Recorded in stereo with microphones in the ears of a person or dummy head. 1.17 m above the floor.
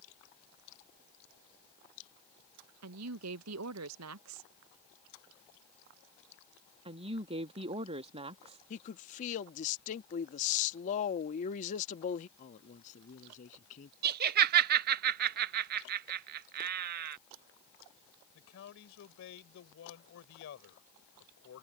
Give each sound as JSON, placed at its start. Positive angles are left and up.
{"t": 2.8, "sound": "a woman speaking", "side_deg": -80}
{"t": 6.8, "sound": "a woman speaking", "side_deg": -35}
{"t": 8.7, "sound": "a woman speaking", "side_deg": 45}
{"t": 12.4, "sound": "a man speaking", "side_deg": 45}
{"t": 14.0, "sound": "laughter", "side_deg": -50}
{"t": 18.3, "sound": "a man speaking", "side_deg": 75}